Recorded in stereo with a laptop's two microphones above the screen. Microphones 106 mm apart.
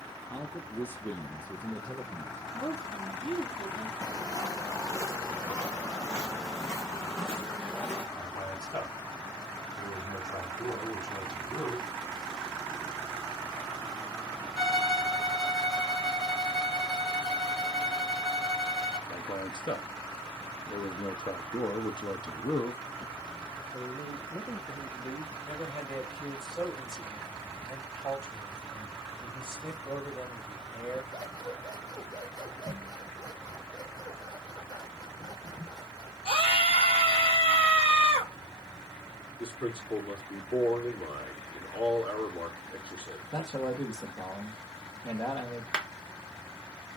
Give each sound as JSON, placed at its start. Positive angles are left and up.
{"t": 0.3, "sound": "a man speaking", "side_deg": 20, "distance_m": 0.7}
{"t": 2.5, "sound": "a woman speaking", "side_deg": 75, "distance_m": 1.5}
{"t": 4.0, "sound": "footsteps", "side_deg": 40, "distance_m": 1.1}
{"t": 8.2, "sound": "a man speaking", "side_deg": 40, "distance_m": 4.0}
{"t": 14.6, "sound": "a violin", "side_deg": -5, "distance_m": 0.7}
{"t": 19.1, "sound": "a man speaking", "side_deg": 50, "distance_m": 0.6}
{"t": 23.7, "sound": "a man speaking", "side_deg": 35, "distance_m": 1.6}
{"t": 25.4, "sound": "a man speaking", "side_deg": 45, "distance_m": 4.5}
{"t": 31.1, "sound": "scissors", "side_deg": 40, "distance_m": 1.4}
{"t": 36.2, "sound": "a scream", "side_deg": 65, "distance_m": 1.5}
{"t": 39.4, "sound": "a man speaking", "side_deg": 55, "distance_m": 2.0}
{"t": 43.3, "sound": "a man speaking", "side_deg": 40, "distance_m": 1.0}
{"t": 45.7, "sound": "a clap", "side_deg": 5, "distance_m": 0.7}